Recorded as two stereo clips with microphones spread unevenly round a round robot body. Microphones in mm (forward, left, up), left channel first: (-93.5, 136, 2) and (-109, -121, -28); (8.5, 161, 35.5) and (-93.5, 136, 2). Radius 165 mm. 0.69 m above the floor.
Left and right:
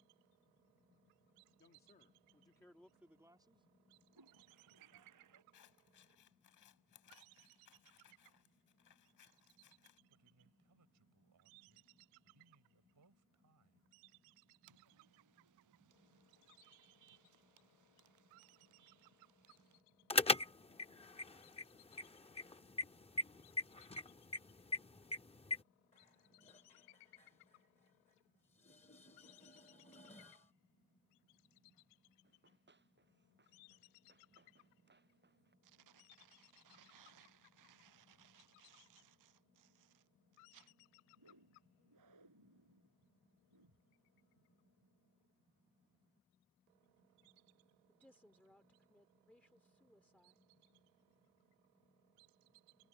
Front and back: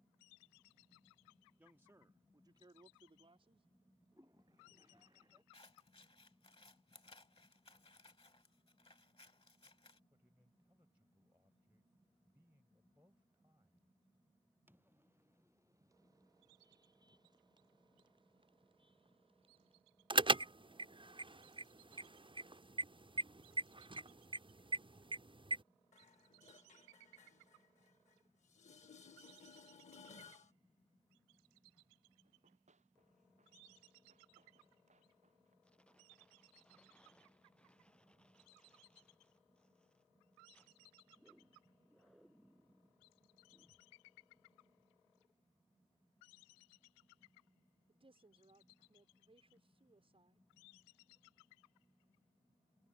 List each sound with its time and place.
1.6 s a man speaking: 130° left; by 3.7 s 160° right
4.2 s a toilet flushing: 85° right
5.5 s scissors: 45° left
10.1 s a man speaking: 85° right
14.7 s footsteps: 80° right; by 19.8 s 100° right
20.1 s an alarm: 155° left
25.9 s dishes clattering: 15° left
32.2 s running footsteps: 140° right
35.6 s tearing paper: 70° right
41.1 s a whoosh: 75° right
47.9 s a woman speaking: 175° left